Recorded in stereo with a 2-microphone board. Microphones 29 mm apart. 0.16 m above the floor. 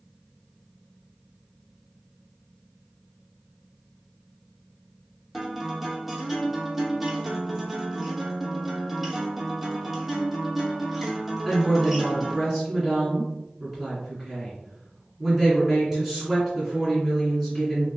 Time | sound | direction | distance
5.3 | a guitar | 5° right (ahead or behind) | 0.8 m
11.4 | a woman speaking | 10° right (ahead or behind) | 1.9 m